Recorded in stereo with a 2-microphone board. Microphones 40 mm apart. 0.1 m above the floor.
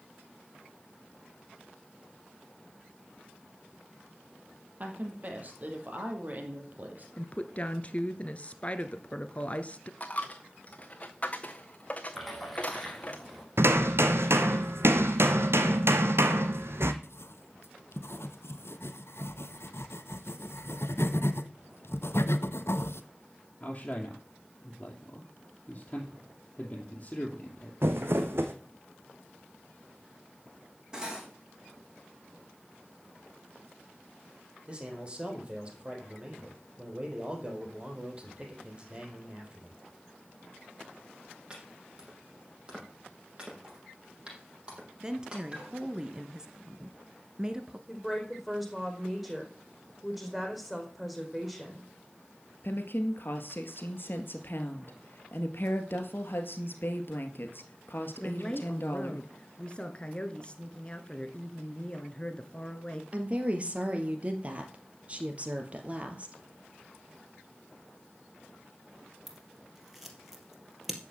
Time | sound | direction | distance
4.8 | a woman speaking | 40° right (ahead or behind) | 3 m
7.2 | a woman speaking | 30° left (ahead or behind) | 1.3 m
10.0 | a dropped coin | 35° left (ahead or behind) | 1.4 m
12.2 | a splash | centre (ahead or behind) | 3 m
13.6 | hammering | 70° right (ahead or behind) | 1.1 m
17.0 | writing | 70° left (ahead or behind) | 0.9 m
23.6 | a man speaking | 25° left (ahead or behind) | 2.5 m
27.8 | crumpling | 65° right (ahead or behind) | 1.7 m
30.9 | cutlery clinking | 15° right (ahead or behind) | 4.5 m
34.7 | a man speaking | 25° right (ahead or behind) | 4 m
41.5 | chopping | 20° right (ahead or behind) | 5.5 m
45.0 | a woman speaking | 20° right (ahead or behind) | 1.1 m
47.9 | a woman speaking | centre (ahead or behind) | 4.5 m
52.6 | a woman speaking | 50° left (ahead or behind) | 1.9 m
58.2 | a woman speaking | 25° left (ahead or behind) | 1.6 m
63.1 | a woman speaking | 30° right (ahead or behind) | 2.5 m
69.3 | scissors | 5° right (ahead or behind) | 2.5 m